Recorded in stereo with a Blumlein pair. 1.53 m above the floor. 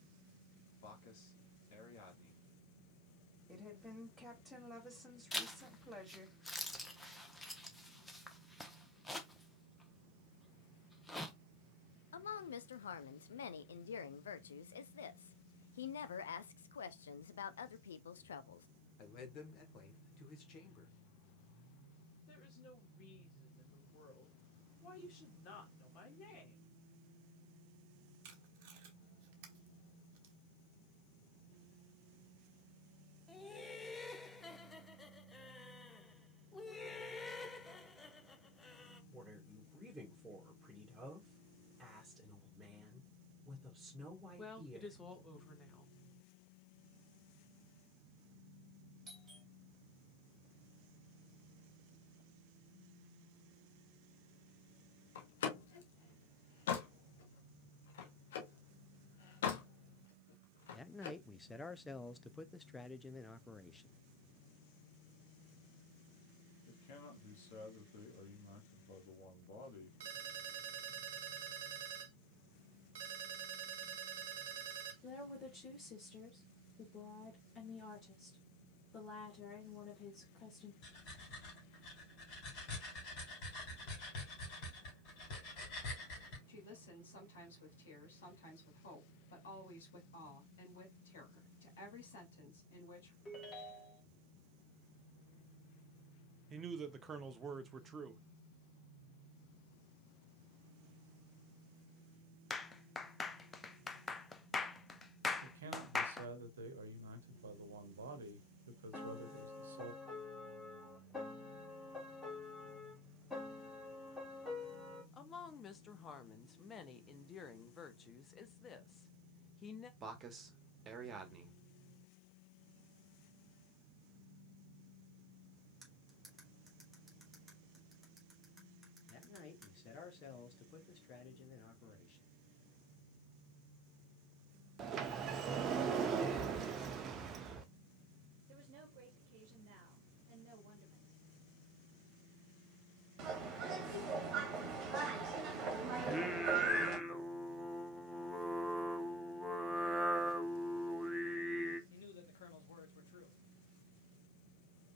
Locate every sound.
0.8 s a man speaking: 50° left, 2 m
3.5 s a woman speaking: straight ahead, 2.5 m
5.3 s a zipper: 5° left, 1.0 m
12.1 s a woman speaking: 65° left, 0.6 m
19.0 s a man speaking: 35° left, 1.8 m
22.3 s a woman speaking: 35° left, 2.5 m
28.2 s tape being pulled: 45° right, 1.1 m
33.3 s laughter: 10° left, 1.0 m
39.1 s a woman speaking: 5° right, 2 m
44.4 s a woman speaking: 20° left, 1.6 m
49.1 s a doorbell: 10° right, 2.5 m
55.1 s a door slam: 60° left, 1.2 m
60.7 s a man speaking: 10° left, 0.6 m
66.7 s a man speaking: 50° left, 2 m
70.0 s a ringtone: 55° right, 1.3 m
75.0 s a woman speaking: 30° left, 1.8 m
80.8 s breathing: 40° left, 3.5 m
86.5 s a woman speaking: 60° left, 2.5 m
93.2 s a ringtone: 20° left, 1.9 m
96.5 s a man speaking: 20° right, 0.9 m
102.5 s a clap: 15° left, 0.6 m
105.4 s a man speaking: 65° right, 1.2 m
108.9 s a piano: 10° left, 3 m
115.1 s a woman speaking: 20° left, 1.0 m
120.0 s a man speaking: 25° right, 1.6 m
125.8 s cutlery clinking: 5° right, 2 m
129.1 s a man speaking: 40° left, 2 m
134.8 s a sliding door: 30° right, 0.9 m
138.5 s a woman speaking: 45° right, 1.3 m
143.2 s a bird: 30° right, 1.7 m
146.0 s singing: straight ahead, 0.9 m
151.9 s a man speaking: 60° left, 1.3 m